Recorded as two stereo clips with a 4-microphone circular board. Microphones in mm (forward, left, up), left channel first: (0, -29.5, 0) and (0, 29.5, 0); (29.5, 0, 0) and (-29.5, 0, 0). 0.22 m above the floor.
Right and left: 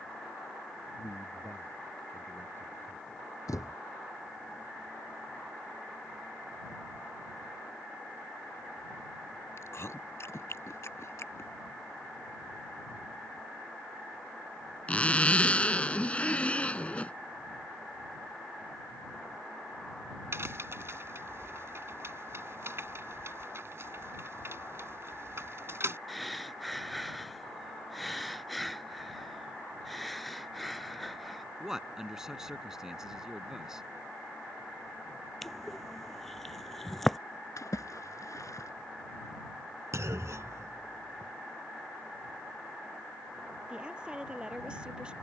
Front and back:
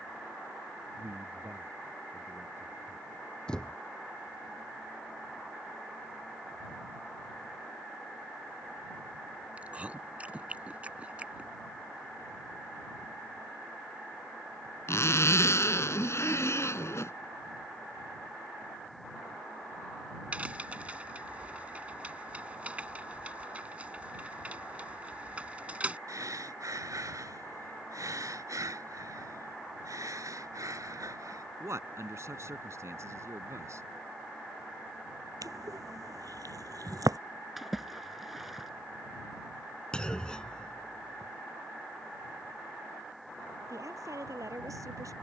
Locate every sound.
1.0 s a man speaking: 130° right; by 3.3 s 145° right
3.5 s a thud: 75° right
9.6 s chewing: 115° right
14.9 s a zipper: 25° right
20.3 s a crack: 120° left
26.1 s breathing: straight behind
31.6 s a man speaking: 170° left
35.4 s crushing: 175° right
37.6 s a splash: 95° right
39.9 s a clunk: 75° left
43.7 s a woman speaking: 165° left